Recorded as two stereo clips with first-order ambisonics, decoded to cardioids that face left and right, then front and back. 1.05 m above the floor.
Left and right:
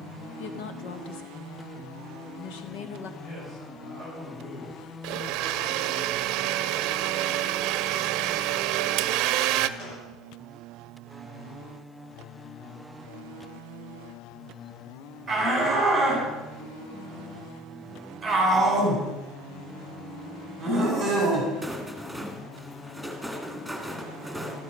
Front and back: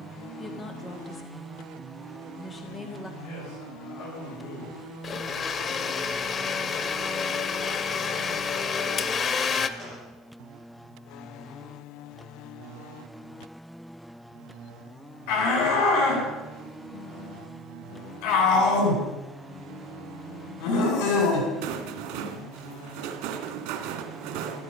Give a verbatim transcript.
He had not dropped his hand, and as she made her left.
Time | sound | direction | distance
0.4 | a woman speaking | 75° left | 1.8 m
3.2 | a man speaking | 20° left | 7.5 m
5.0 | a blender | 60° right | 0.8 m
9.8 | a gunshot | 55° left | 7 m
15.3 | a shout | straight ahead | 9 m
21.6 | a rattle | straight behind | 2 m